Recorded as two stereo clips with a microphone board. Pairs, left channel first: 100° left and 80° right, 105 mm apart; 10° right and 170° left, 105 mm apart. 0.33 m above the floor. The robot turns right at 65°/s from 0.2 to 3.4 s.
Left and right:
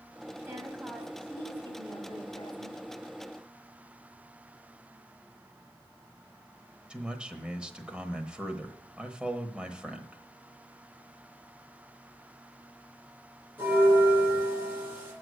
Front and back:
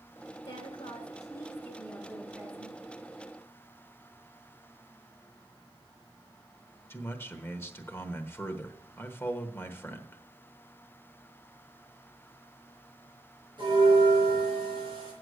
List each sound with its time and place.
0.5 s a woman speaking: 25° right, 2 m; by 2.8 s 125° left, 2 m
6.9 s a man speaking: 15° right, 1.1 m
13.6 s a bell: 145° right, 6 m